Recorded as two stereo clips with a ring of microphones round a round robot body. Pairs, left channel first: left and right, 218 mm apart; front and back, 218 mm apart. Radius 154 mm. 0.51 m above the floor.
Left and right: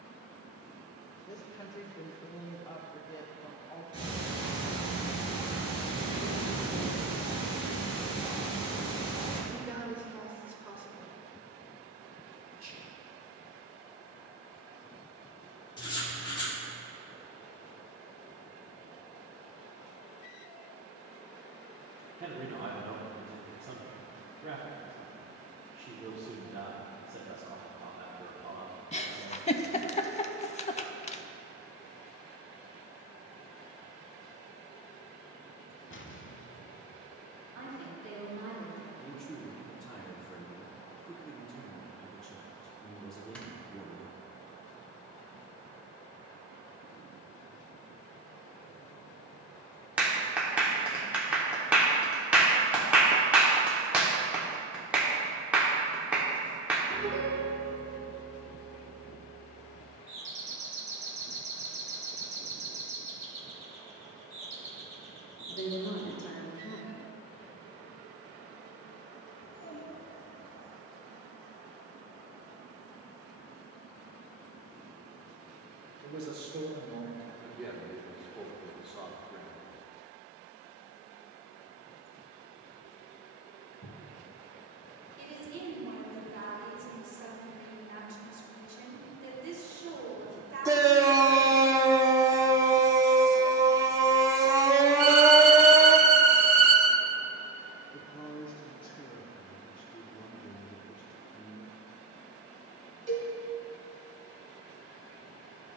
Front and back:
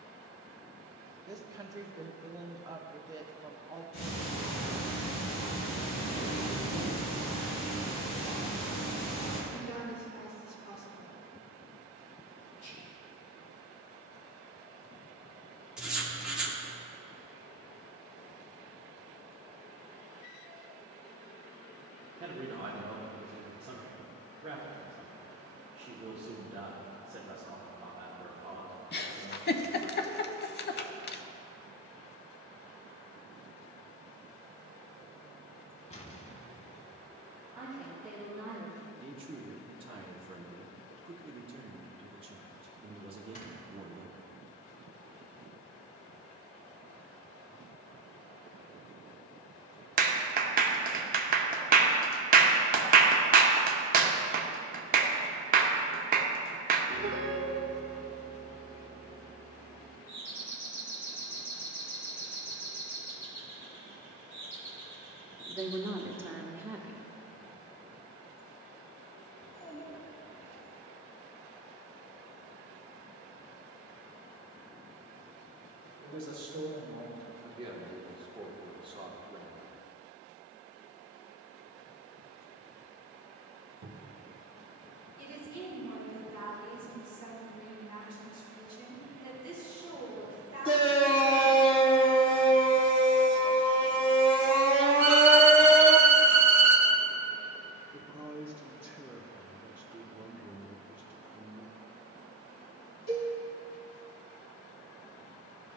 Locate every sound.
1.3 s a woman speaking: 130° left, 0.7 m
3.9 s ticking: 20° right, 2.5 m
9.5 s a woman speaking: 10° right, 1.8 m
12.6 s whispering: 45° right, 2.5 m
15.8 s writing: 100° left, 1.3 m
22.2 s a man speaking: 130° right, 0.9 m
28.9 s a giggle: 35° left, 0.5 m
35.9 s an explosion: 60° left, 0.7 m
37.5 s a woman speaking: 90° right, 2.5 m
39.0 s a man speaking: 170° left, 0.7 m
43.4 s snoring: 10° left, 1.5 m
50.0 s a clap: 170° right, 0.6 m
56.9 s a piano: 140° right, 0.6 m
60.1 s a doorbell: 70° right, 1.2 m
65.5 s a woman speaking: 105° left, 1.1 m
69.4 s a child speaking: 55° left, 1.9 m
76.0 s a man speaking: 130° right, 1.0 m
77.4 s a man speaking: 170° right, 0.9 m
83.8 s a cupboard door: 140° left, 0.7 m
85.2 s a woman speaking: 70° right, 2.5 m
90.7 s a shout: 35° right, 0.7 m
95.0 s a violin: 80° right, 2.5 m
97.9 s a man speaking: 110° left, 0.6 m
103.1 s a cowbell: 35° right, 2.5 m